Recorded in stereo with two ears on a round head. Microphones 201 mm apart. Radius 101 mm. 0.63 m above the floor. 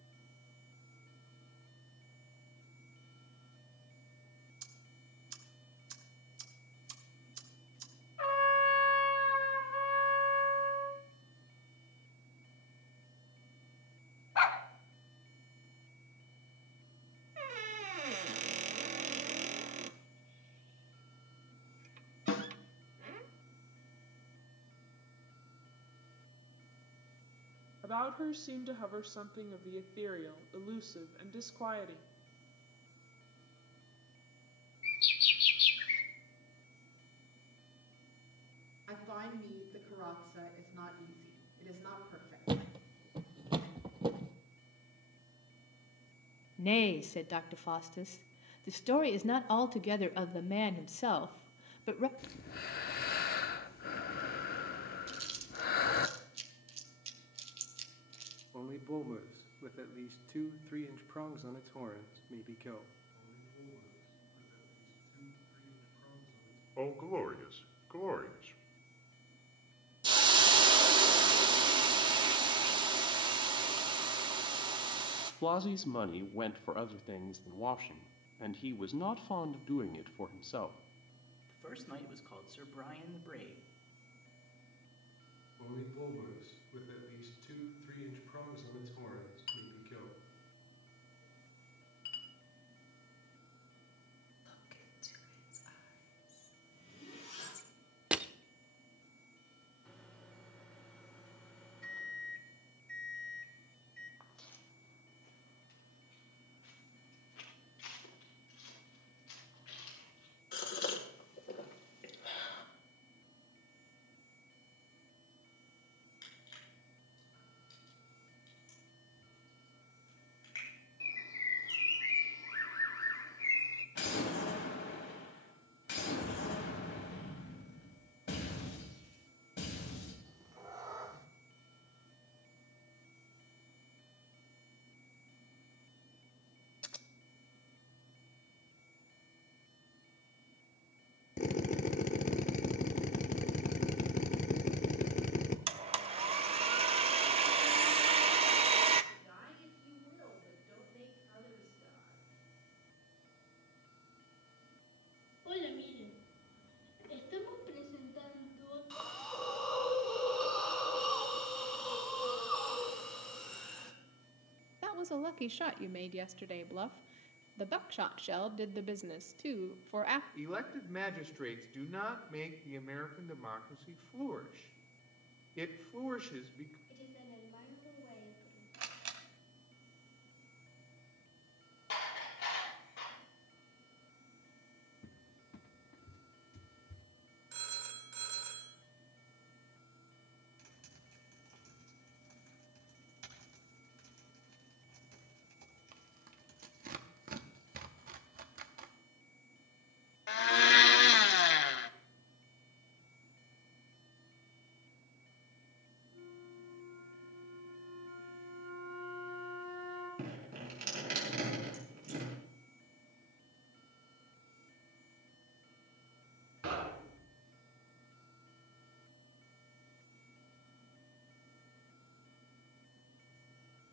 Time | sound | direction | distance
4.6 | ticking | 60° right (ahead or behind) | 1.6 m
8.2 | a trumpet | 80° left | 3 m
14.3 | a dog barking | 75° left (ahead or behind) | 1.3 m
17.4 | a squeak | 35° right (ahead or behind) | 0.7 m
22.3 | a snare drum | 60° left (ahead or behind) | 0.9 m
27.8 | a woman speaking | 20° right (ahead or behind) | 0.8 m
34.8 | a bird | 80° left | 1.3 m
38.9 | a woman speaking | 55° right (ahead or behind) | 7.5 m
42.5 | a thud | 20° right (ahead or behind) | 0.9 m
46.6 | a woman speaking | 30° left (ahead or behind) | 0.6 m
52.2 | breathing | 45° left (ahead or behind) | 0.8 m
55.1 | chewing | 30° right (ahead or behind) | 1.3 m
58.5 | a man speaking | 10° right (ahead or behind) | 0.9 m
63.1 | a man speaking | 85° left | 8.5 m
66.8 | a man speaking | 5° left (ahead or behind) | 1.6 m
70.0 | a hiss | 20° right (ahead or behind) | 0.9 m
75.4 | a woman speaking | 20° left (ahead or behind) | 0.6 m
81.5 | a man speaking | 5° left (ahead or behind) | 2.5 m
85.6 | a man speaking | 65° left (ahead or behind) | 5.5 m
89.5 | a clink | 45° left (ahead or behind) | 1.7 m
94.5 | whispering | 60° left (ahead or behind) | 3.5 m
96.7 | a zipper | 30° left (ahead or behind) | 7 m
98.1 | crushing | 5° right (ahead or behind) | 0.5 m
99.8 | a microwave | 5° left (ahead or behind) | 1.8 m
104.2 | footsteps | 5° right (ahead or behind) | 1.9 m
110.5 | a gasp | 40° left (ahead or behind) | 2.5 m
116.2 | crushing | 20° left (ahead or behind) | 10 m
121.0 | a bird | 15° left (ahead or behind) | 0.6 m
124.0 | an explosion | 55° left (ahead or behind) | 3.5 m
130.2 | a cat meowing | 15° right (ahead or behind) | 1.0 m
136.8 | scissors | 5° left (ahead or behind) | 0.5 m
141.4 | a drill | 35° left (ahead or behind) | 0.8 m
145.7 | a blender | 25° right (ahead or behind) | 0.7 m
149.1 | a woman speaking | centre (ahead or behind) | 9.5 m
155.4 | a child speaking | 65° left (ahead or behind) | 4 m
158.9 | a hiss | 5° left (ahead or behind) | 1.8 m
164.8 | a woman speaking | 30° right (ahead or behind) | 0.6 m
170.3 | a man speaking | 5° right (ahead or behind) | 1.8 m
176.9 | a woman speaking | 35° left (ahead or behind) | 5.5 m
178.7 | a camera shutter | 85° right | 2 m
181.9 | dishes clattering | 55° left (ahead or behind) | 10 m
185.0 | a cupboard door | 50° left (ahead or behind) | 0.9 m
187.5 | a phone ringing | 80° right | 2.5 m
190.6 | typing on a keyboard | 80° right | 4 m
195.9 | tearing paper | 40° right (ahead or behind) | 0.9 m
200.3 | a blender | 50° left (ahead or behind) | 0.7 m
206.1 | a flute | 80° right | 6.5 m
210.2 | dripping | 40° right (ahead or behind) | 5 m
216.6 | knocking | 70° right (ahead or behind) | 4 m